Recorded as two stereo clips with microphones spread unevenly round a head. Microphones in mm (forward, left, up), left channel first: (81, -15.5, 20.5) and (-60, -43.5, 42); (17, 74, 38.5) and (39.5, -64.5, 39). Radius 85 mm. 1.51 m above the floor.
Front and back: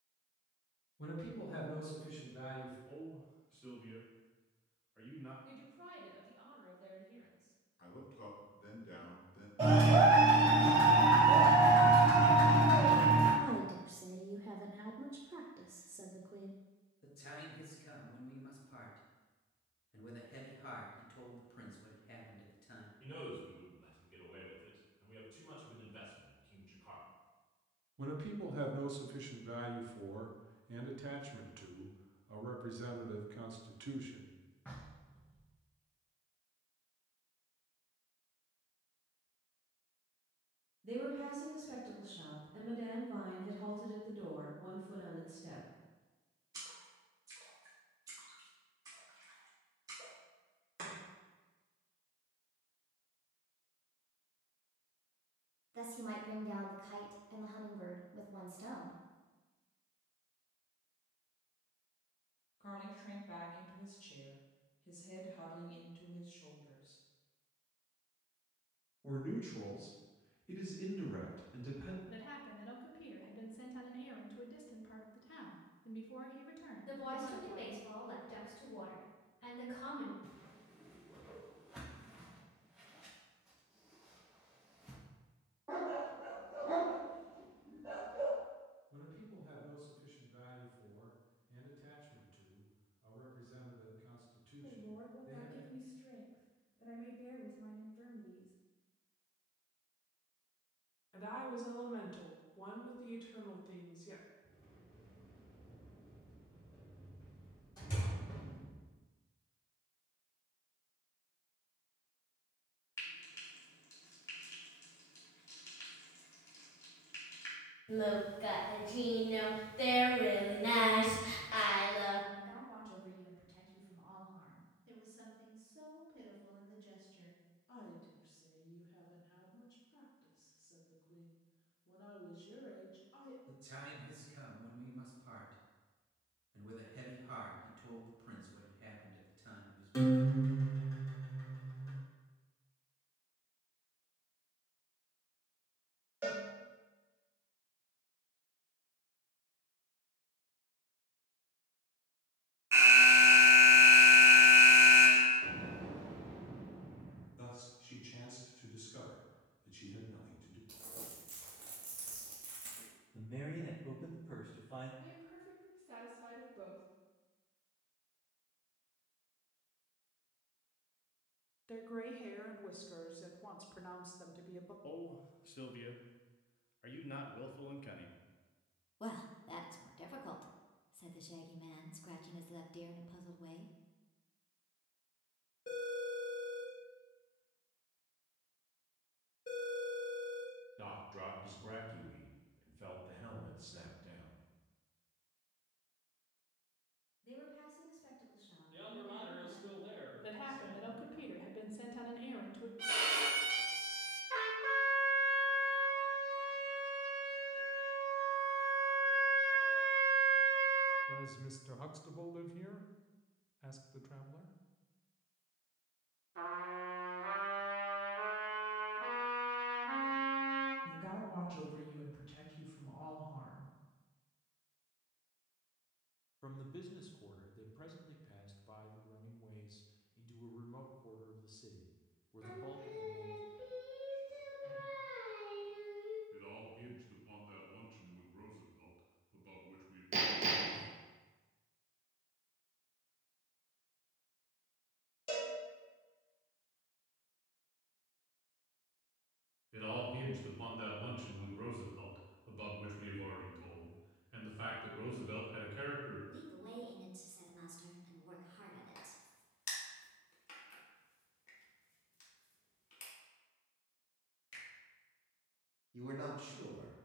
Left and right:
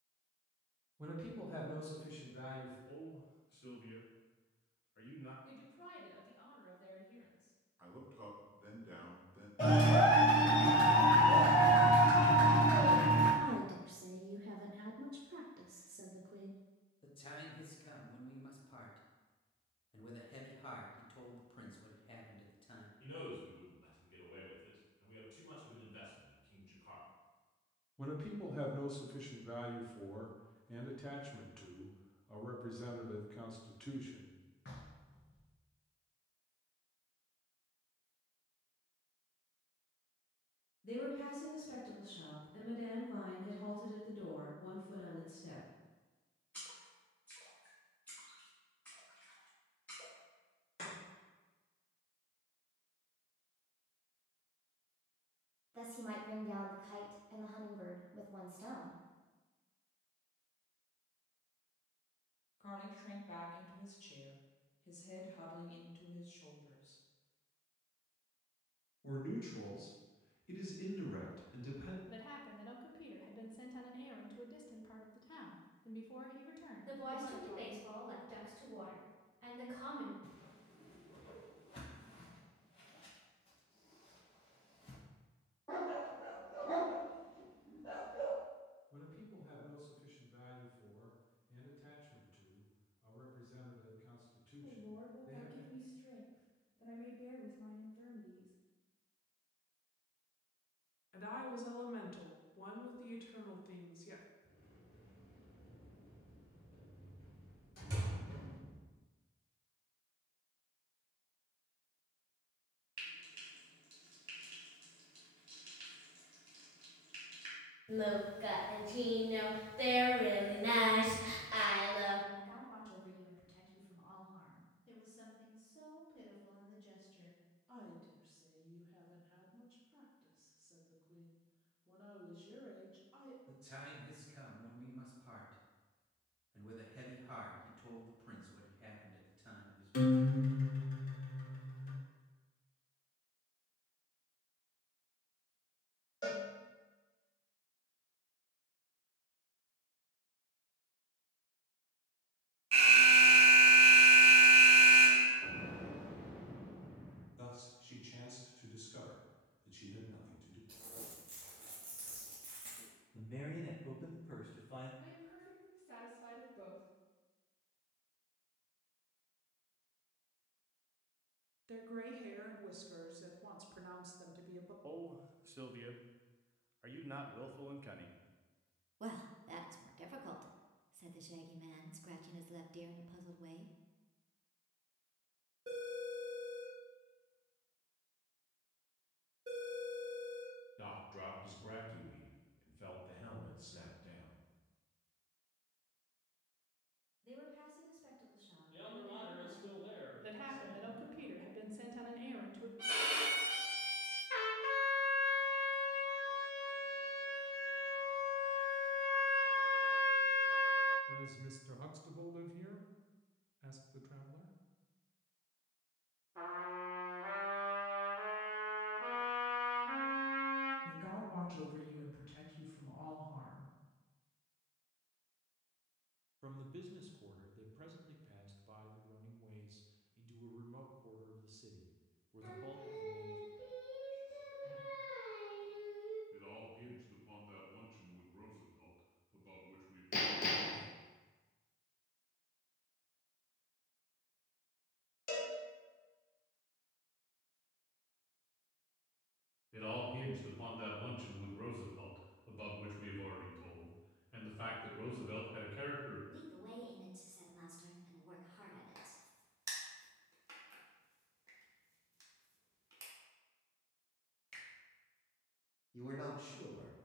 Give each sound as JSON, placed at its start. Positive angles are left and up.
{"t": 1.0, "sound": "a man speaking", "azimuth_deg": -10, "distance_m": 1.4}
{"t": 2.9, "sound": "a man speaking", "azimuth_deg": 100, "distance_m": 1.4}
{"t": 5.4, "sound": "a woman speaking", "azimuth_deg": 140, "distance_m": 1.3}
{"t": 7.8, "sound": "a man speaking", "azimuth_deg": -5, "distance_m": 1.3}
{"t": 9.6, "sound": "a clap", "azimuth_deg": 135, "distance_m": 2.0}
{"t": 13.4, "sound": "a woman speaking", "azimuth_deg": -100, "distance_m": 0.6}
{"t": 17.0, "sound": "a man speaking", "azimuth_deg": 45, "distance_m": 1.0}
{"t": 23.0, "sound": "a man speaking", "azimuth_deg": 105, "distance_m": 1.8}
{"t": 28.0, "sound": "a man speaking", "azimuth_deg": -175, "distance_m": 0.7}
{"t": 34.6, "sound": "knocking", "azimuth_deg": 95, "distance_m": 1.1}
{"t": 40.8, "sound": "a woman speaking", "azimuth_deg": 140, "distance_m": 1.1}
{"t": 46.5, "sound": "a splash", "azimuth_deg": 175, "distance_m": 0.9}
{"t": 50.8, "sound": "chopping", "azimuth_deg": 155, "distance_m": 1.7}
{"t": 55.7, "sound": "a woman speaking", "azimuth_deg": -165, "distance_m": 1.6}
{"t": 62.6, "sound": "a woman speaking", "azimuth_deg": 60, "distance_m": 1.3}
{"t": 69.0, "sound": "a man speaking", "azimuth_deg": 85, "distance_m": 1.4}
{"t": 72.1, "sound": "a woman speaking", "azimuth_deg": 40, "distance_m": 0.8}
{"t": 76.9, "sound": "a woman speaking", "azimuth_deg": -15, "distance_m": 1.6}
{"t": 80.2, "sound": "a whoosh", "azimuth_deg": 120, "distance_m": 0.7}
{"t": 85.7, "sound": "a dog barking", "azimuth_deg": 150, "distance_m": 1.0}
{"t": 88.9, "sound": "a man speaking", "azimuth_deg": 180, "distance_m": 2.0}
{"t": 94.6, "sound": "a woman speaking", "azimuth_deg": 50, "distance_m": 1.3}
{"t": 101.1, "sound": "a woman speaking", "azimuth_deg": 75, "distance_m": 0.9}
{"t": 104.4, "sound": "a sliding door", "azimuth_deg": 80, "distance_m": 1.7}
{"t": 107.9, "sound": "a thud", "azimuth_deg": -35, "distance_m": 1.4}
{"t": 113.0, "sound": "frying", "azimuth_deg": -55, "distance_m": 1.3}
{"t": 117.9, "sound": "singing", "azimuth_deg": -20, "distance_m": 1.6}
{"t": 122.3, "sound": "a woman speaking", "azimuth_deg": 135, "distance_m": 2.0}
{"t": 124.9, "sound": "a woman speaking", "azimuth_deg": 160, "distance_m": 1.7}
{"t": 127.7, "sound": "a woman speaking", "azimuth_deg": 5, "distance_m": 1.1}
{"t": 133.5, "sound": "a man speaking", "azimuth_deg": -165, "distance_m": 1.8}
{"t": 139.9, "sound": "a guitar", "azimuth_deg": 80, "distance_m": 0.8}
{"t": 146.2, "sound": "a cowbell", "azimuth_deg": 145, "distance_m": 1.0}
{"t": 152.7, "sound": "an alarm", "azimuth_deg": -95, "distance_m": 0.6}
{"t": 155.4, "sound": "an explosion", "azimuth_deg": 180, "distance_m": 1.2}
{"t": 157.4, "sound": "a man speaking", "azimuth_deg": 50, "distance_m": 1.8}
{"t": 160.7, "sound": "crumpling", "azimuth_deg": -135, "distance_m": 1.1}
{"t": 163.1, "sound": "a man speaking", "azimuth_deg": 75, "distance_m": 1.3}
{"t": 165.0, "sound": "a woman speaking", "azimuth_deg": 130, "distance_m": 1.7}
{"t": 171.7, "sound": "a woman speaking", "azimuth_deg": -70, "distance_m": 0.5}
{"t": 174.8, "sound": "a man speaking", "azimuth_deg": -10, "distance_m": 0.6}
{"t": 179.0, "sound": "a woman speaking", "azimuth_deg": -40, "distance_m": 0.5}
{"t": 185.7, "sound": "a phone ringing", "azimuth_deg": -20, "distance_m": 1.1}
{"t": 190.8, "sound": "a man speaking", "azimuth_deg": 145, "distance_m": 1.0}
{"t": 197.2, "sound": "a woman speaking", "azimuth_deg": 0, "distance_m": 2.0}
{"t": 198.7, "sound": "a man speaking", "azimuth_deg": 160, "distance_m": 1.4}
{"t": 200.2, "sound": "a woman speaking", "azimuth_deg": -45, "distance_m": 0.7}
{"t": 202.8, "sound": "a violin", "azimuth_deg": -155, "distance_m": 2.0}
{"t": 204.3, "sound": "a trumpet", "azimuth_deg": 120, "distance_m": 0.5}
{"t": 211.1, "sound": "a woman speaking", "azimuth_deg": -75, "distance_m": 0.6}
{"t": 216.3, "sound": "a trumpet", "azimuth_deg": -155, "distance_m": 0.8}
{"t": 220.8, "sound": "a woman speaking", "azimuth_deg": 75, "distance_m": 0.9}
{"t": 226.4, "sound": "a man speaking", "azimuth_deg": -50, "distance_m": 0.5}
{"t": 232.4, "sound": "singing", "azimuth_deg": 120, "distance_m": 1.0}
{"t": 236.3, "sound": "a man speaking", "azimuth_deg": -150, "distance_m": 1.5}
{"t": 240.1, "sound": "hammering", "azimuth_deg": 145, "distance_m": 0.6}
{"t": 245.3, "sound": "a cowbell", "azimuth_deg": 75, "distance_m": 1.0}
{"t": 249.7, "sound": "a man speaking", "azimuth_deg": 180, "distance_m": 1.6}
{"t": 256.3, "sound": "a woman speaking", "azimuth_deg": -165, "distance_m": 1.1}
{"t": 258.9, "sound": "a crack", "azimuth_deg": -20, "distance_m": 1.0}
{"t": 264.5, "sound": "a finger snap", "azimuth_deg": 15, "distance_m": 1.3}
{"t": 265.9, "sound": "a man speaking", "azimuth_deg": 170, "distance_m": 1.1}